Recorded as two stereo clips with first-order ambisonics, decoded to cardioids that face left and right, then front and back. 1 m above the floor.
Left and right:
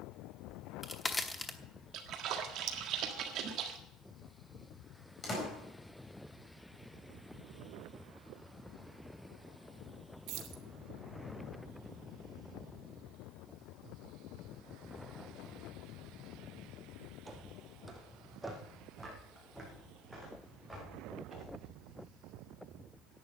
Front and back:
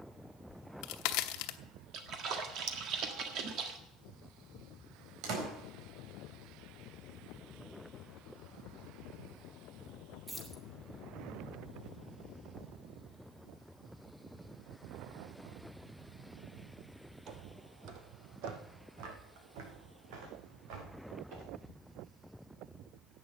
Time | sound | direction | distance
0.5 | a crack | 10° left | 1.0 m
1.9 | a splash | 130° right | 1.6 m
5.2 | a door slam | 165° left | 4 m
10.3 | keys jangling | 100° right | 1.7 m
17.3 | footsteps | 155° right | 1.3 m